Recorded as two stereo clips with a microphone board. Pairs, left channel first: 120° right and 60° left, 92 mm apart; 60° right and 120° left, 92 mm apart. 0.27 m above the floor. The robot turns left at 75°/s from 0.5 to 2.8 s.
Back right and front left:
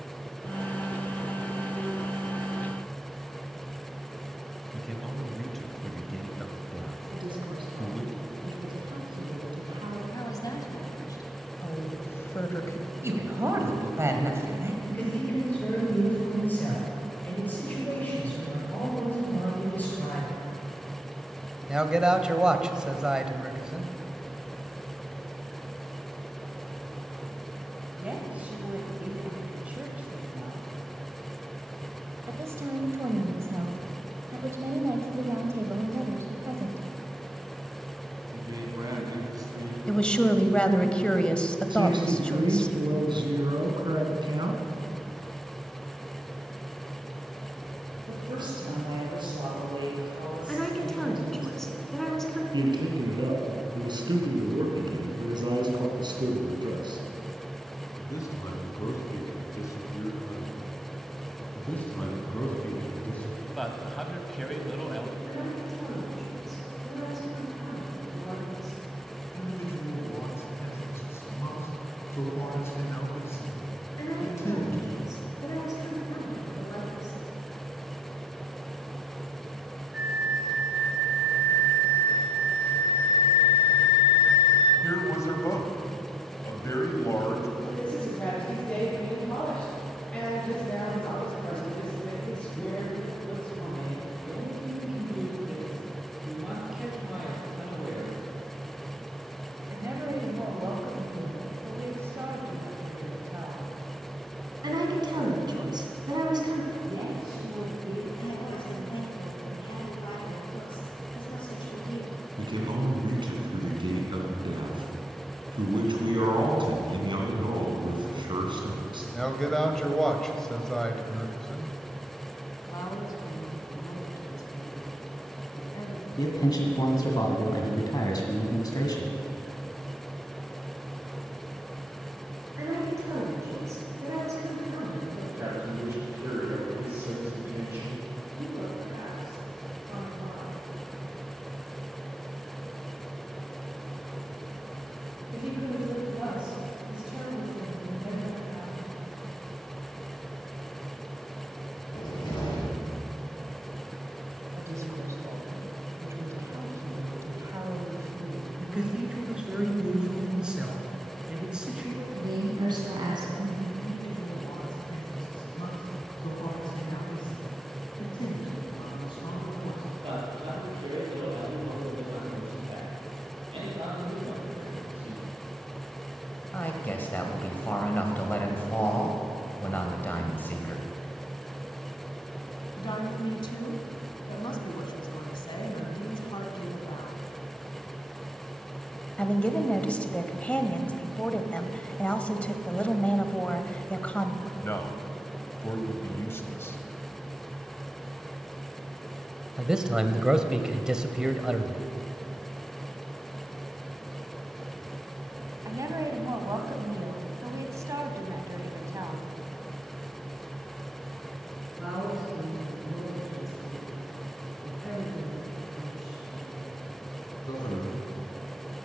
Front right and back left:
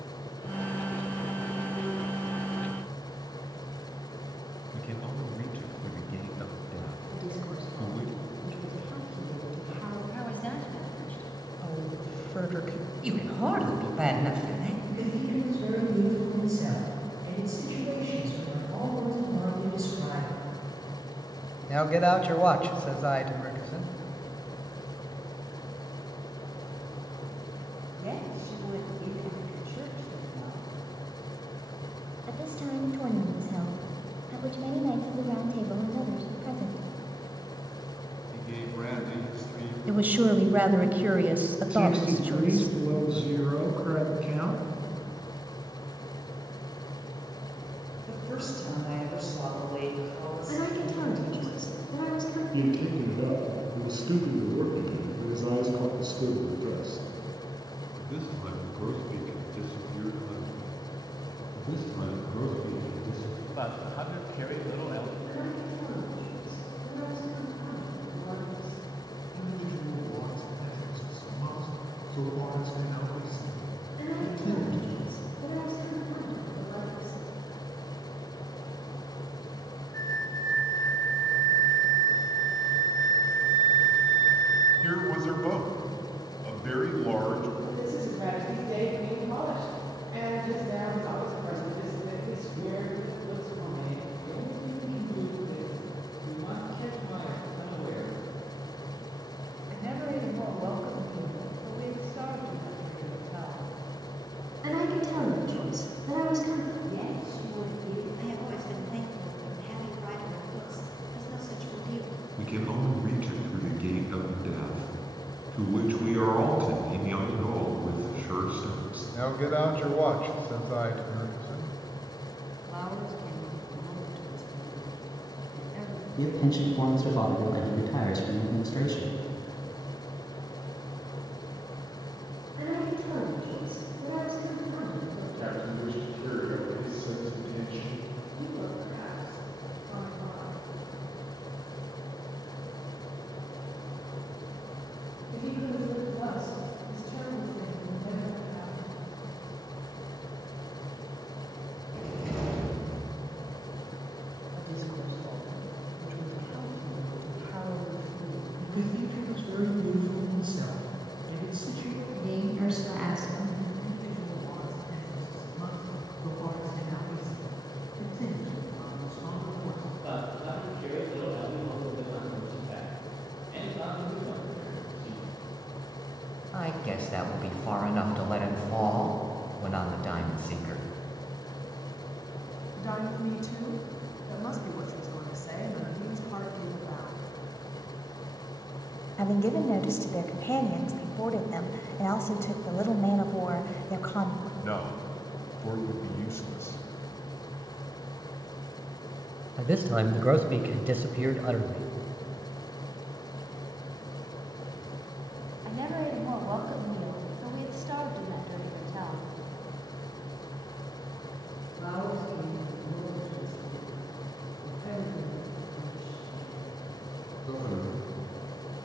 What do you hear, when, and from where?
4.7 s a man speaking: 35° right, 1.0 m
7.1 s a woman speaking: 45° left, 3 m
10.1 s a woman speaking: 125° right, 1.9 m
11.6 s a woman speaking: 135° right, 1.2 m
13.0 s a man speaking: 50° left, 1.7 m
14.8 s a man speaking: 170° left, 6.5 m
21.7 s a man speaking: 5° right, 1.0 m
28.0 s a woman speaking: 120° left, 1.4 m
32.3 s a woman speaking: 60° left, 1.0 m
38.3 s a man speaking: 20° left, 3 m
39.9 s a woman speaking: 170° left, 1.0 m
41.7 s a man speaking: 40° left, 2 m
48.1 s a woman speaking: 30° left, 5 m
50.5 s a woman speaking: 35° right, 2.5 m
52.5 s a man speaking: 90° left, 2.5 m
58.0 s a man speaking: 170° right, 2.5 m
61.5 s a man speaking: 50° right, 1.8 m
63.5 s a man speaking: 35° right, 1.6 m
65.2 s a woman speaking: 30° right, 6.5 m
69.3 s a man speaking: 60° right, 3.5 m
74.0 s a woman speaking: 65° right, 5 m
79.9 s a flute: 10° right, 2.5 m
84.8 s a man speaking: 140° right, 1.9 m
87.6 s a man speaking: 165° left, 4.5 m
94.2 s a man speaking: 20° right, 5.5 m
99.7 s a woman speaking: 80° left, 1.7 m
104.6 s a woman speaking: 85° left, 3 m
106.9 s a woman speaking: 105° left, 6 m
108.2 s a woman speaking: 145° right, 4.5 m
112.4 s a man speaking: 45° left, 3 m
119.1 s a man speaking: 40° right, 1.4 m
122.7 s a woman speaking: 160° right, 2.5 m
126.2 s a man speaking: 90° right, 1.6 m
132.6 s a woman speaking: 115° left, 5 m
135.3 s a man speaking: 115° left, 6.5 m
138.3 s a woman speaking: 110° left, 6.5 m
145.3 s a woman speaking: 20° right, 6 m
151.9 s a cupboard door: 155° right, 5.5 m
154.6 s a woman speaking: 80° left, 1.8 m
158.6 s a man speaking: 140° left, 3 m
162.1 s a woman speaking: 35° left, 2 m
163.8 s a man speaking: 115° right, 2 m
170.0 s a man speaking: 50° left, 6.5 m
176.5 s a man speaking: 105° right, 1.3 m
182.8 s a woman speaking: 110° right, 1.7 m
189.2 s a woman speaking: 55° right, 1.0 m
194.6 s a man speaking: 85° right, 1.2 m
199.6 s a man speaking: 125° left, 0.9 m
205.7 s a woman speaking: 100° left, 1.5 m
211.8 s a woman speaking: 25° right, 3.5 m
217.4 s a man speaking: 90° right, 3.5 m